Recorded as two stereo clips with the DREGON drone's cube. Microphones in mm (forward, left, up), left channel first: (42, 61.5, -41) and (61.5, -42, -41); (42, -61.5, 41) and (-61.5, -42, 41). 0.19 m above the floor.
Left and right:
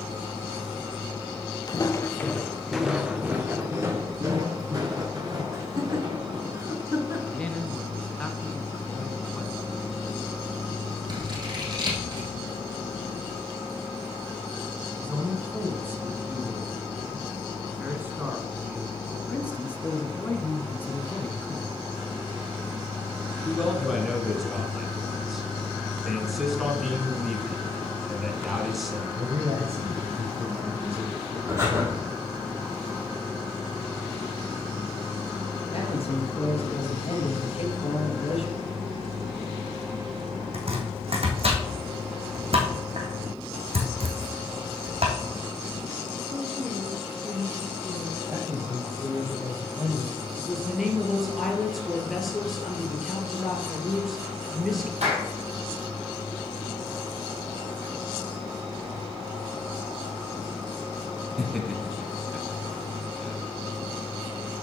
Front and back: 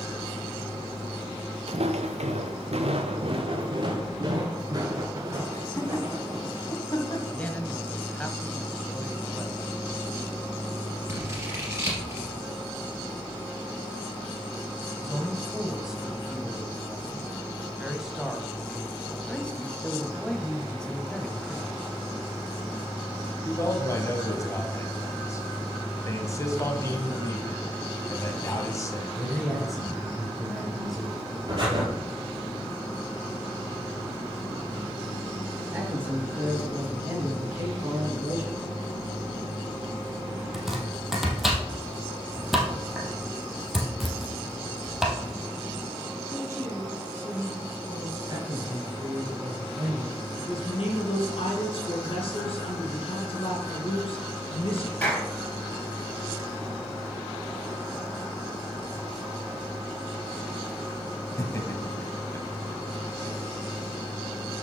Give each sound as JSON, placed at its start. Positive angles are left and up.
{"t": 1.7, "sound": "footsteps", "azimuth_deg": 150, "distance_m": 1.1}
{"t": 5.5, "sound": "laughter", "azimuth_deg": -30, "distance_m": 1.9}
{"t": 7.3, "sound": "a man speaking", "azimuth_deg": 40, "distance_m": 1.0}
{"t": 11.1, "sound": "scissors", "azimuth_deg": -130, "distance_m": 3.5}
{"t": 15.0, "sound": "a man speaking", "azimuth_deg": -110, "distance_m": 1.4}
{"t": 19.3, "sound": "a man speaking", "azimuth_deg": 60, "distance_m": 1.0}
{"t": 23.4, "sound": "a man speaking", "azimuth_deg": 10, "distance_m": 1.6}
{"t": 29.1, "sound": "a man speaking", "azimuth_deg": -100, "distance_m": 4.5}
{"t": 31.5, "sound": "breathing", "azimuth_deg": -145, "distance_m": 3.5}
{"t": 35.7, "sound": "a man speaking", "azimuth_deg": 100, "distance_m": 3.5}
{"t": 40.5, "sound": "chopping", "azimuth_deg": -105, "distance_m": 2.0}
{"t": 46.3, "sound": "a woman speaking", "azimuth_deg": -70, "distance_m": 4.0}
{"t": 48.3, "sound": "a man speaking", "azimuth_deg": -140, "distance_m": 4.0}
{"t": 50.3, "sound": "a woman speaking", "azimuth_deg": 10, "distance_m": 3.0}
{"t": 55.0, "sound": "a clap", "azimuth_deg": -85, "distance_m": 5.0}
{"t": 61.4, "sound": "laughter", "azimuth_deg": 15, "distance_m": 1.3}